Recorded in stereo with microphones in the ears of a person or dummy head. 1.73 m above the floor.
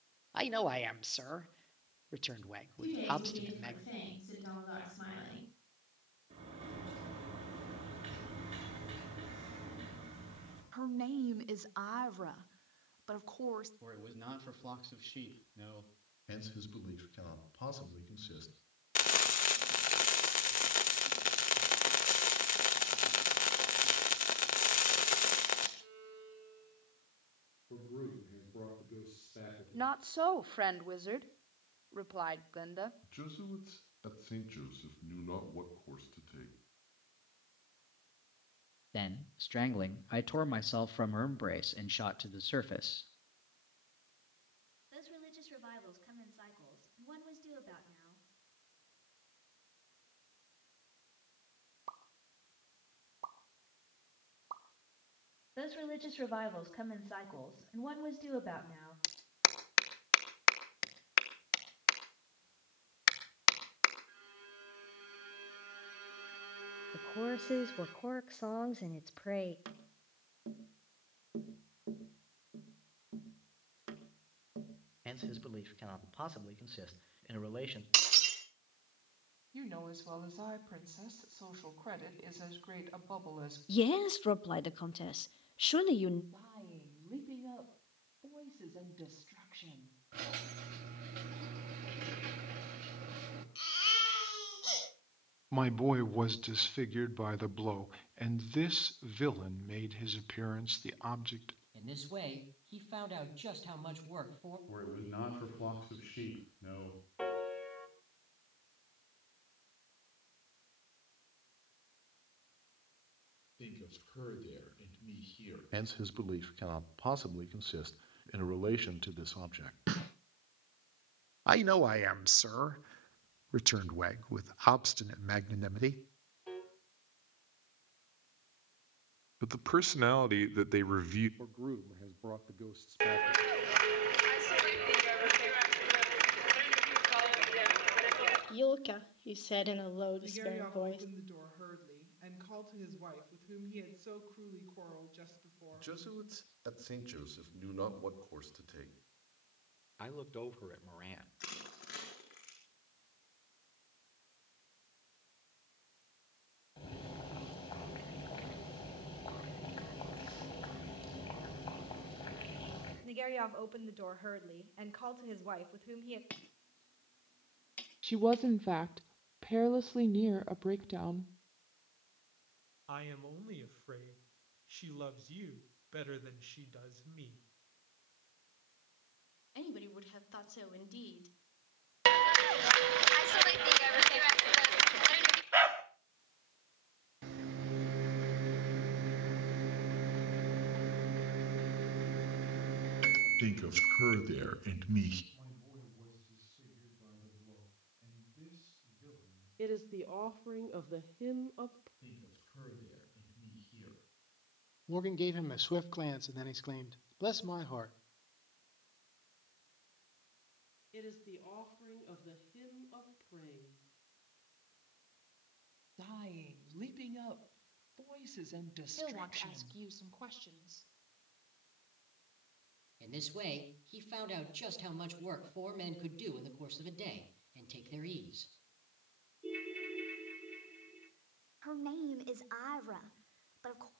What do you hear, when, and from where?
0.3 s a man speaking: 5° left (ahead or behind), 1.0 m
2.8 s a woman speaking: 80° left, 9.5 m
6.3 s a sliding door: 35° right (ahead or behind), 9.5 m
10.7 s a woman speaking: 60° right (ahead or behind), 0.9 m
13.8 s a man speaking: 20° right (ahead or behind), 3 m
16.3 s a man speaking: 75° left (ahead or behind), 3 m
18.9 s frying: 40° left (ahead or behind), 1.0 m
25.8 s a violin: 60° right (ahead or behind), 7.5 m
27.7 s a man speaking: 45° left (ahead or behind), 5.5 m
29.7 s a woman speaking: 25° right (ahead or behind), 0.7 m
33.0 s a man speaking: 50° left (ahead or behind), 2.5 m
38.9 s a man speaking: 25° left (ahead or behind), 0.6 m
44.9 s a woman speaking: 70° right (ahead or behind), 5 m
51.9 s a pop: 50° right (ahead or behind), 1.4 m
55.6 s a woman speaking: 5° left (ahead or behind), 2.5 m
59.0 s a clap: 45° left (ahead or behind), 1.1 m
64.1 s a violin: 85° right, 9 m
66.9 s a woman speaking: 10° left (ahead or behind), 0.7 m
69.7 s tapping: 65° right (ahead or behind), 1.7 m
75.0 s a man speaking: 5° right (ahead or behind), 1.7 m
77.9 s breaking glass: 40° right (ahead or behind), 5 m
79.5 s a woman speaking: 25° right (ahead or behind), 3 m
83.7 s a woman speaking: 35° left (ahead or behind), 0.6 m
86.3 s a woman speaking: 10° right (ahead or behind), 3 m
90.1 s a squeak: 40° right (ahead or behind), 1.4 m
93.5 s a baby crying: 30° left (ahead or behind), 6.5 m
95.5 s a man speaking: 5° right (ahead or behind), 0.8 m
101.7 s a man speaking: 30° right (ahead or behind), 2.5 m
104.7 s a man speaking: 50° left (ahead or behind), 3.5 m
107.2 s a piano: 5° left (ahead or behind), 2.5 m
113.6 s a man speaking: 35° left (ahead or behind), 7 m
115.7 s a man speaking: 25° right (ahead or behind), 0.8 m
119.9 s a snare drum: 60° right (ahead or behind), 3 m
121.5 s a man speaking: 65° right (ahead or behind), 0.6 m
126.5 s a piano: 10° left (ahead or behind), 4 m
129.4 s a man speaking: 55° right (ahead or behind), 0.6 m
131.4 s a man speaking: 20° right (ahead or behind), 0.6 m
133.0 s a clap: 45° right (ahead or behind), 2.0 m
138.5 s a woman speaking: 35° left (ahead or behind), 1.3 m
140.2 s a woman speaking: 50° right (ahead or behind), 5.5 m
145.7 s a man speaking: 75° right (ahead or behind), 2.5 m
150.0 s a man speaking: 15° left (ahead or behind), 1.6 m
151.4 s crushing: 55° left (ahead or behind), 5 m
156.8 s boiling: 25° left (ahead or behind), 5 m
163.0 s a woman speaking: 35° right (ahead or behind), 1.8 m
166.3 s chopping: 15° left (ahead or behind), 2.5 m
168.0 s a woman speaking: 5° right (ahead or behind), 0.6 m
172.9 s a woman speaking: 60° right (ahead or behind), 1.4 m
179.6 s a woman speaking: 75° left (ahead or behind), 2.5 m
182.1 s a clap: 65° right (ahead or behind), 0.6 m
185.5 s a dog barking: 10° right (ahead or behind), 1.5 m
187.2 s a microwave: 50° right (ahead or behind), 0.5 m
193.4 s a man speaking: 75° right (ahead or behind), 2 m
195.3 s a man speaking: 15° right (ahead or behind), 8 m
199.6 s a woman speaking: 40° right (ahead or behind), 0.9 m
202.0 s a man speaking: 25° left (ahead or behind), 6 m
204.9 s a man speaking: 25° left (ahead or behind), 0.8 m
210.9 s a woman speaking: 50° left (ahead or behind), 5 m
216.0 s a woman speaking: 50° right (ahead or behind), 2 m
219.0 s a woman speaking: 25° right (ahead or behind), 1.7 m
223.0 s a man speaking: 45° right (ahead or behind), 4.5 m
229.4 s a ringtone: centre (ahead or behind), 1.7 m
231.6 s a woman speaking: 65° right (ahead or behind), 1.4 m